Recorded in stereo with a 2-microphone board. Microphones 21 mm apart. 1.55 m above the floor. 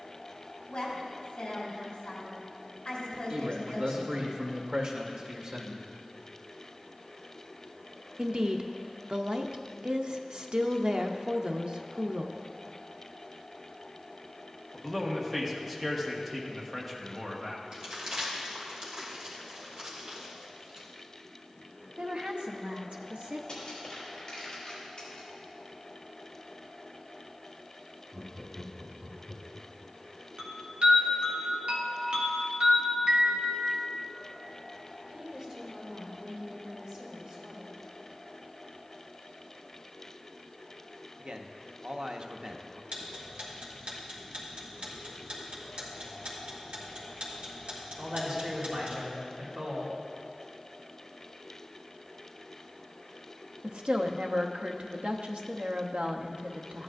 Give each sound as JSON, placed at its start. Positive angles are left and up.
{"t": 0.7, "sound": "a woman speaking", "side_deg": 45, "distance_m": 4.0}
{"t": 3.3, "sound": "a man speaking", "side_deg": -55, "distance_m": 1.8}
{"t": 8.2, "sound": "a woman speaking", "side_deg": -45, "distance_m": 0.7}
{"t": 14.7, "sound": "a man speaking", "side_deg": -15, "distance_m": 1.5}
{"t": 17.7, "sound": "crumpling", "side_deg": -45, "distance_m": 2.5}
{"t": 22.0, "sound": "a woman speaking", "side_deg": -80, "distance_m": 0.9}
{"t": 23.5, "sound": "crushing", "side_deg": 30, "distance_m": 3.5}
{"t": 28.1, "sound": "laughter", "side_deg": -35, "distance_m": 1.4}
{"t": 30.4, "sound": "a chime", "side_deg": -75, "distance_m": 1.4}
{"t": 35.1, "sound": "a woman speaking", "side_deg": -40, "distance_m": 2.5}
{"t": 41.2, "sound": "a man speaking", "side_deg": -50, "distance_m": 0.8}
{"t": 42.9, "sound": "ticking", "side_deg": -80, "distance_m": 2.0}
{"t": 48.0, "sound": "a man speaking", "side_deg": -75, "distance_m": 3.5}
{"t": 53.6, "sound": "a woman speaking", "side_deg": -80, "distance_m": 0.8}